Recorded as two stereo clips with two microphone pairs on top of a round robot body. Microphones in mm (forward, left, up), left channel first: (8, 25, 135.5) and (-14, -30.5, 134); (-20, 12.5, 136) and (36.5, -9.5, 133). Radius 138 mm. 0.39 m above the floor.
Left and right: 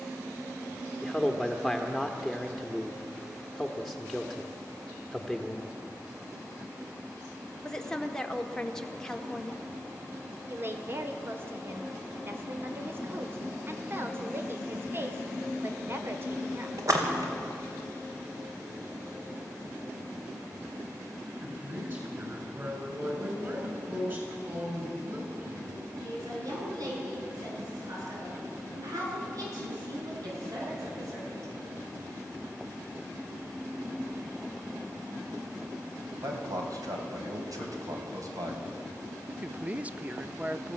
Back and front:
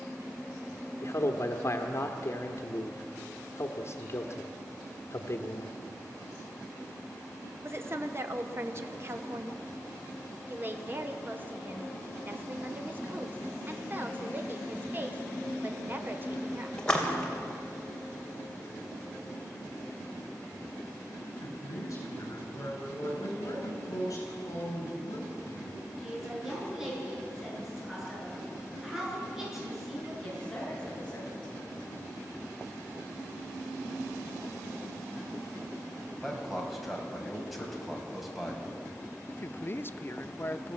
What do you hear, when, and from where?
1.0 s a man speaking: 160° left, 1.4 m
7.6 s a woman speaking: 10° right, 1.8 m
10.5 s a woman speaking: 70° right, 2 m
16.8 s a splash: 125° right, 3.5 m
21.2 s a man speaking: 160° right, 7 m
26.0 s a woman speaking: 100° right, 7.5 m
30.2 s a woman speaking: 125° right, 8.5 m
36.2 s a man speaking: 110° right, 4 m
39.3 s a man speaking: 165° right, 0.9 m